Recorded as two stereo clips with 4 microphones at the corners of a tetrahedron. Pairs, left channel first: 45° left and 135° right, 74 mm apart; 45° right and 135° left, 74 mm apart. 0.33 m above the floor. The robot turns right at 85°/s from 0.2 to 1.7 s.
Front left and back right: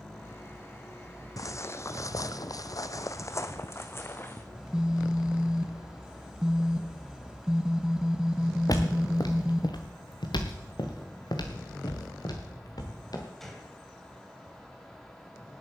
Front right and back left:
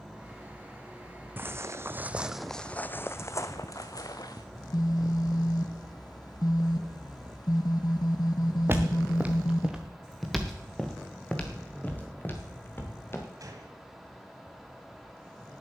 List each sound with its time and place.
1.4 s footsteps: 75° left, 0.7 m; by 4.5 s 15° right, 1.3 m
4.5 s a phone buzzing: 55° right, 0.8 m
8.7 s footsteps: 75° left, 1.8 m; by 13.2 s 15° left, 3 m
13.4 s a gunshot: 130° left, 2 m